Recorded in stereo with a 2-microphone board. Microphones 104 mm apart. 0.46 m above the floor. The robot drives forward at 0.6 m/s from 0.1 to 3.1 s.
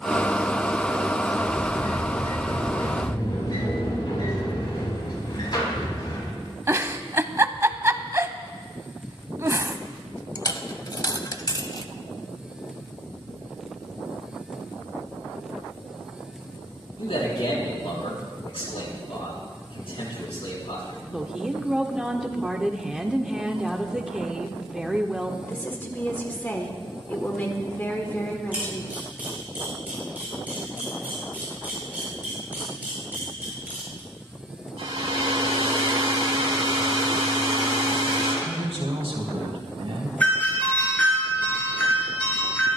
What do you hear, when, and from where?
1.4 s a sliding door: 60° left (ahead or behind), 3.5 m; by 6.3 s 50° left (ahead or behind), 4 m
6.7 s a giggle: 30° right (ahead or behind), 0.6 m
10.3 s a dropped coin: 40° left (ahead or behind), 0.8 m
17.0 s a man speaking: 65° left (ahead or behind), 5 m
21.1 s a woman speaking: 10° right (ahead or behind), 0.9 m
25.5 s a woman speaking: 20° left (ahead or behind), 1.3 m
28.5 s a camera shutter: 15° right (ahead or behind), 6.5 m
34.8 s a hair dryer: 75° right (ahead or behind), 4 m
38.5 s a man speaking: 65° right (ahead or behind), 2.5 m
40.2 s a doorbell: 15° left (ahead or behind), 6 m